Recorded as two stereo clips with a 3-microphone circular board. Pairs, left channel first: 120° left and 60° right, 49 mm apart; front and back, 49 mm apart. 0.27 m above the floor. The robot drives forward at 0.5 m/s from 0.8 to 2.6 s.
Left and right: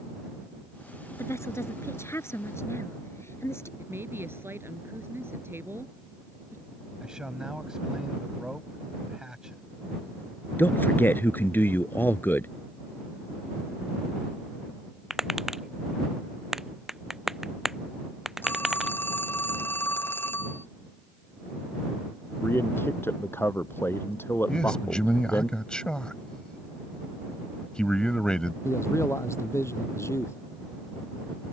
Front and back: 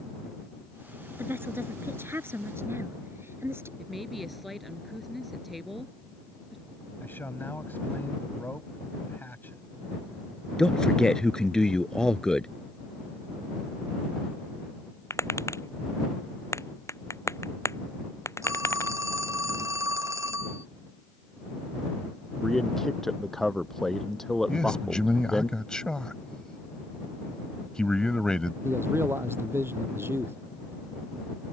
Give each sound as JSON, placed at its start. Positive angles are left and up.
{"t": 1.2, "sound": "a woman speaking", "azimuth_deg": 140}
{"t": 3.8, "sound": "a woman speaking", "azimuth_deg": -90}
{"t": 7.0, "sound": "a man speaking", "azimuth_deg": 10}
{"t": 10.6, "sound": "a man speaking", "azimuth_deg": 75}
{"t": 15.1, "sound": "tapping", "azimuth_deg": 25}
{"t": 18.4, "sound": "a phone ringing", "azimuth_deg": 165}
{"t": 22.4, "sound": "a man speaking", "azimuth_deg": 85}
{"t": 24.5, "sound": "a man speaking", "azimuth_deg": 65}
{"t": 28.6, "sound": "a man speaking", "azimuth_deg": 140}